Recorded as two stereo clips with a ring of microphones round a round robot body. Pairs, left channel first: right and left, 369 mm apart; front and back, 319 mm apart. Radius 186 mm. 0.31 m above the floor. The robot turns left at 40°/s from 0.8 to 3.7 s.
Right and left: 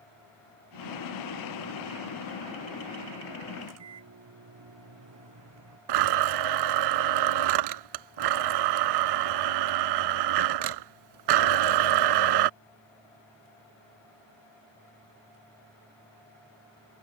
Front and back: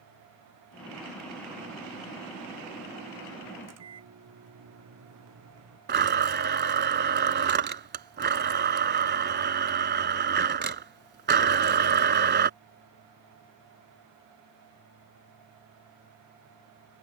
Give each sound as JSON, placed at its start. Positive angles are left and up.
{"t": 3.6, "sound": "a microwave", "azimuth_deg": 145}
{"t": 5.9, "sound": "a blender", "azimuth_deg": 120}